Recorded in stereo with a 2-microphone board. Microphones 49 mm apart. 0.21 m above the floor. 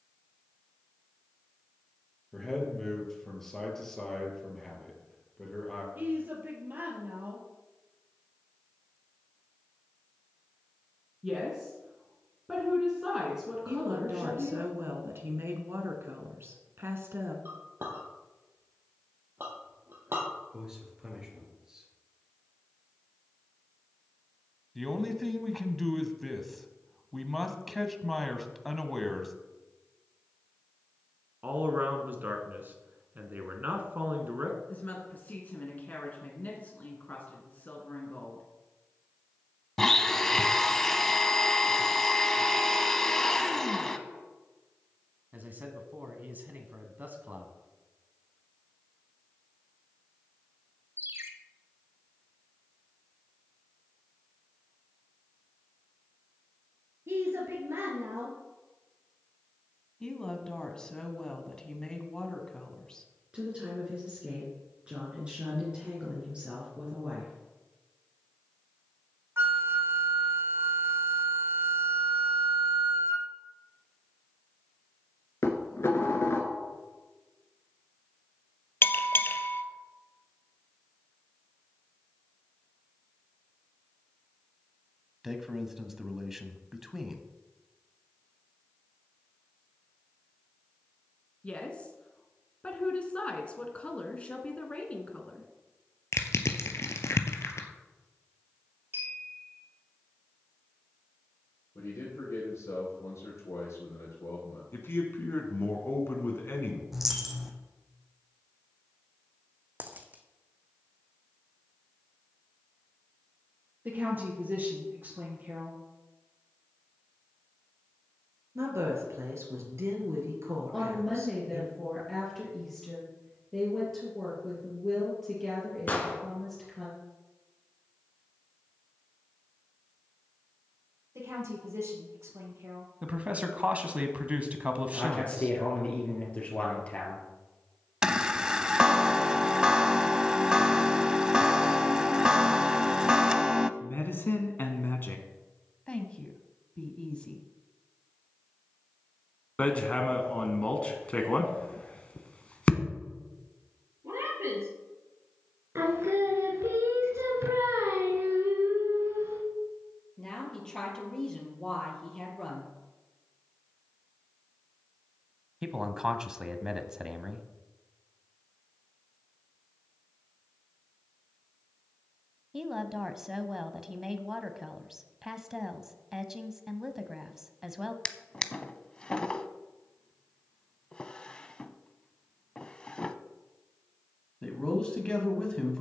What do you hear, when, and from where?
2.3 s a man speaking: 10° left (ahead or behind), 4 m
6.0 s a woman speaking: 40° right (ahead or behind), 4 m
11.2 s a woman speaking: 10° right (ahead or behind), 2.5 m
13.7 s a woman speaking: 55° right (ahead or behind), 2.5 m
17.4 s a clink: 50° right (ahead or behind), 3.5 m
20.5 s a man speaking: 10° right (ahead or behind), 4 m
24.8 s a man speaking: centre (ahead or behind), 1.3 m
31.4 s a man speaking: 40° right (ahead or behind), 1.9 m
34.7 s a woman speaking: 35° left (ahead or behind), 2.5 m
39.8 s a blender: 10° left (ahead or behind), 0.9 m
45.3 s a man speaking: 40° right (ahead or behind), 1.9 m
51.0 s a ringtone: 60° right (ahead or behind), 1.4 m
57.1 s a woman speaking: 65° right (ahead or behind), 3.5 m
60.0 s a woman speaking: 15° left (ahead or behind), 1.9 m
63.3 s a woman speaking: 25° right (ahead or behind), 3.5 m
69.4 s a flute: 50° right (ahead or behind), 1.9 m
75.4 s dishes clattering: 65° left (ahead or behind), 2.0 m
78.8 s a bell: 55° left (ahead or behind), 0.8 m
85.2 s a man speaking: 5° right (ahead or behind), 1.2 m
91.4 s a woman speaking: 25° left (ahead or behind), 2.5 m
96.1 s crushing: 70° left (ahead or behind), 1.3 m
98.9 s a clink: 50° right (ahead or behind), 3.5 m
101.8 s a man speaking: 80° left, 6.5 m
104.7 s a man speaking: 55° left (ahead or behind), 2.5 m
106.9 s a dropped coin: 5° right (ahead or behind), 1.8 m
109.8 s a dropped coin: 35° right (ahead or behind), 1.3 m
113.8 s a woman speaking: 40° right (ahead or behind), 3 m
118.5 s a woman speaking: 70° right (ahead or behind), 4 m
120.7 s a woman speaking: centre (ahead or behind), 4.5 m
125.9 s an explosion: 35° left (ahead or behind), 2.5 m
131.2 s a woman speaking: 75° right (ahead or behind), 6 m
133.0 s a man speaking: 30° right (ahead or behind), 1.4 m
134.9 s a man speaking: 30° left (ahead or behind), 4 m
138.0 s a chime: 15° right (ahead or behind), 0.5 m
143.8 s a man speaking: 45° left (ahead or behind), 1.5 m
145.9 s a woman speaking: 20° left (ahead or behind), 1.1 m
149.6 s hammering: 25° left (ahead or behind), 1.5 m
154.0 s a woman speaking: 70° right (ahead or behind), 4.5 m
155.8 s singing: 65° right (ahead or behind), 1.8 m
160.2 s a woman speaking: 15° left (ahead or behind), 4.5 m
165.6 s a man speaking: 15° right (ahead or behind), 1.0 m
172.5 s a woman speaking: 10° right (ahead or behind), 1.0 m
178.1 s a drawer: 20° left (ahead or behind), 0.6 m
184.4 s a man speaking: 20° left (ahead or behind), 1.5 m